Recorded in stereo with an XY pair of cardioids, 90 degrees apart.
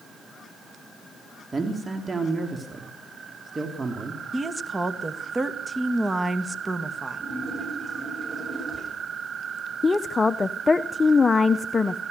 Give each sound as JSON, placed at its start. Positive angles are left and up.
{"t": 1.5, "sound": "a man speaking", "azimuth_deg": -30, "distance_m": 2.5}
{"t": 4.3, "sound": "a woman speaking", "azimuth_deg": -20, "distance_m": 1.8}
{"t": 7.2, "sound": "a splash", "azimuth_deg": -25, "distance_m": 8.0}
{"t": 9.8, "sound": "a woman speaking", "azimuth_deg": 30, "distance_m": 0.8}